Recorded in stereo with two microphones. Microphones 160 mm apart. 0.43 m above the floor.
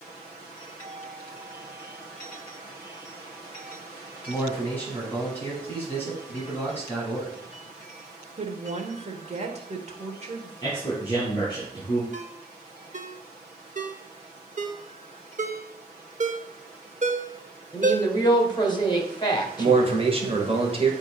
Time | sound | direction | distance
4.3 | a man speaking | 10° left (ahead or behind) | 4 m
8.4 | a woman speaking | 40° right (ahead or behind) | 1.1 m
10.6 | a man speaking | 25° left (ahead or behind) | 3.5 m
12.1 | a ringtone | 50° right (ahead or behind) | 0.7 m
17.7 | a woman speaking | 25° left (ahead or behind) | 1.3 m
19.6 | a man speaking | 35° right (ahead or behind) | 1.4 m